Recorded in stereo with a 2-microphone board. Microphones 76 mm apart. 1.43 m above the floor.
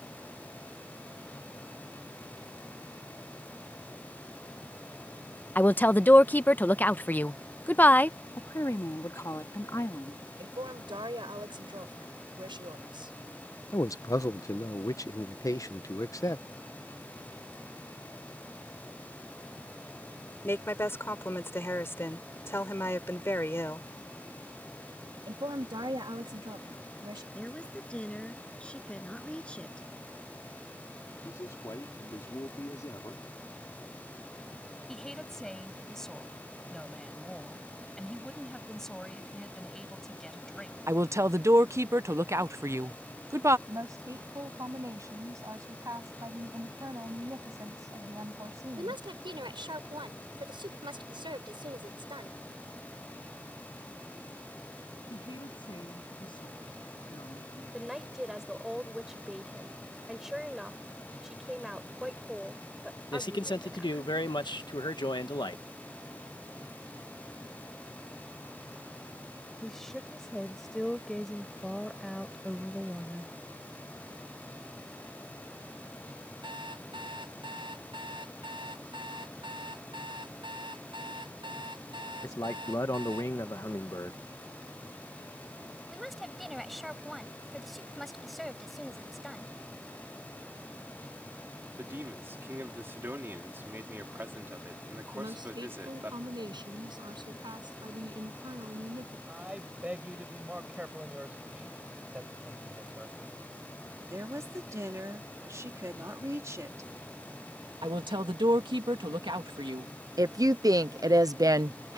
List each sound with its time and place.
5.5 s a woman speaking: 20° left (ahead or behind)
8.4 s a woman speaking: 40° left (ahead or behind)
10.4 s a woman speaking: 80° right
13.7 s a man speaking: 45° left (ahead or behind)
20.4 s a woman speaking: 30° left (ahead or behind)
25.3 s a woman speaking: 85° right
27.4 s a woman speaking: 15° left (ahead or behind)
31.2 s a man speaking: 45° left (ahead or behind)
34.9 s a woman speaking: 5° left (ahead or behind)
40.9 s a woman speaking: 35° right (ahead or behind)
43.7 s a woman speaking: 40° right (ahead or behind)
48.8 s a woman speaking: 85° right
55.1 s a woman speaking: 85° left
57.7 s a woman speaking: 5° right (ahead or behind)
63.1 s a man speaking: 70° left (ahead or behind)
69.6 s a woman speaking: 5° left (ahead or behind)
76.4 s an alarm clock: 85° right
82.2 s a man speaking: 45° left (ahead or behind)
85.9 s a woman speaking: centre (ahead or behind)
91.8 s a man speaking: 30° right (ahead or behind)
95.1 s a woman speaking: 65° right (ahead or behind)
99.3 s a man speaking: 15° right (ahead or behind)
104.1 s a woman speaking: 40° right (ahead or behind)
107.8 s a woman speaking: 85° right
110.2 s a woman speaking: 50° right (ahead or behind)